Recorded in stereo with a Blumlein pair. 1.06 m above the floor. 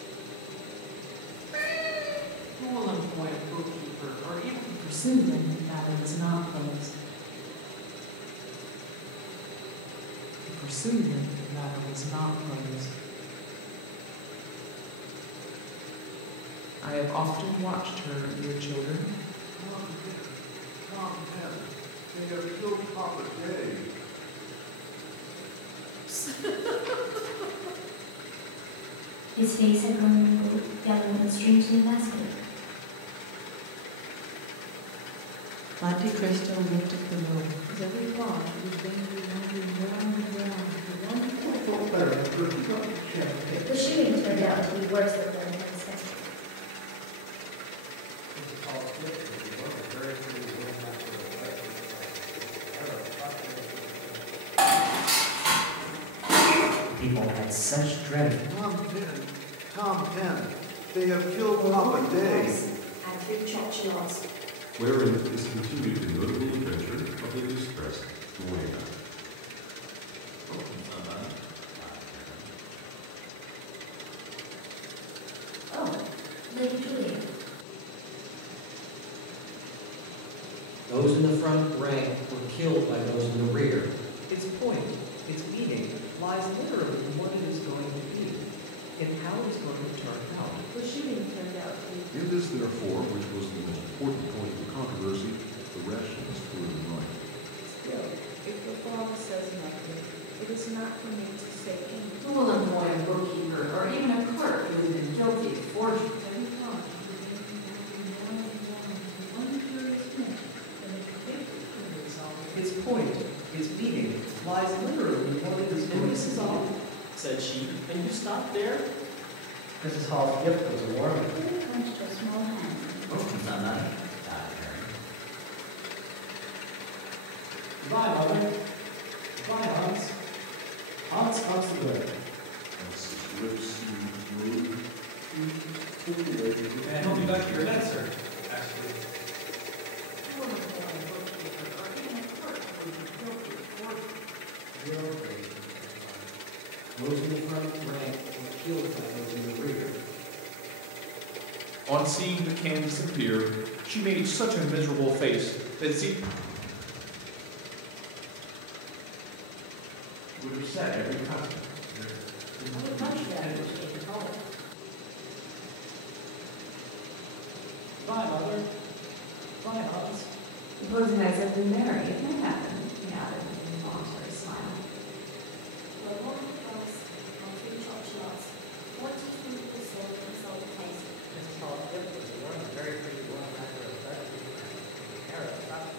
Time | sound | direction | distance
1.2 | a cat meowing | 35° right | 1.1 m
2.6 | a woman speaking | 25° right | 1.2 m
4.7 | a woman speaking | 35° right | 0.9 m
10.5 | a woman speaking | straight ahead | 0.7 m
16.8 | a woman speaking | 15° left | 0.7 m
19.6 | a man speaking | 25° right | 0.9 m
26.1 | a giggle | 10° right | 0.6 m
29.4 | a woman speaking | 60° left | 0.7 m
35.8 | a woman speaking | 30° right | 0.7 m
37.7 | a woman speaking | 5° right | 1.0 m
41.4 | a man speaking | 60° right | 0.6 m
43.7 | a woman speaking | 5° right | 1.1 m
48.4 | a man speaking | straight ahead | 1.3 m
54.6 | dishes clattering | 25° right | 0.7 m
56.9 | a man speaking | 5° right | 1.3 m
58.5 | a man speaking | straight ahead | 0.7 m
61.6 | a woman speaking | 60° right | 1.5 m
64.8 | a man speaking | straight ahead | 1.4 m
70.5 | a man speaking | 55° right | 1.5 m
75.7 | a woman speaking | 15° right | 1.9 m
80.9 | a man speaking | 20° right | 1.2 m
84.3 | a man speaking | 60° left | 0.5 m
90.7 | a woman speaking | 5° left | 0.6 m
92.1 | a man speaking | 10° right | 0.5 m
97.7 | a woman speaking | 45° right | 0.6 m
102.2 | a woman speaking | 50° right | 1.9 m
106.1 | a woman speaking | 50° right | 1.1 m
111.2 | a woman speaking | 25° right | 1.2 m
112.5 | a man speaking | 15° right | 1.6 m
115.9 | a man speaking | 10° right | 1.0 m
119.8 | a man speaking | 15° right | 1.7 m
121.3 | a woman speaking | 60° right | 0.7 m
123.1 | a man speaking | 40° right | 1.5 m
127.8 | a man speaking | 65° right | 1.1 m
132.8 | a man speaking | 40° right | 1.1 m
136.8 | a man speaking | 40° right | 1.1 m
140.3 | a woman speaking | 15° right | 1.4 m
144.7 | a man speaking | 40° left | 0.6 m
146.9 | a man speaking | 35° right | 1.6 m
151.9 | a man speaking | 25° right | 0.7 m
156.2 | an explosion | 25° right | 0.7 m
160.4 | a man speaking | 5° right | 1.3 m
162.7 | a woman speaking | 30° right | 1.3 m
168.0 | a man speaking | 40° right | 0.7 m
170.8 | a woman speaking | 30° right | 1.4 m
176.0 | a woman speaking | 35° right | 1.7 m
181.3 | a man speaking | 5° left | 0.7 m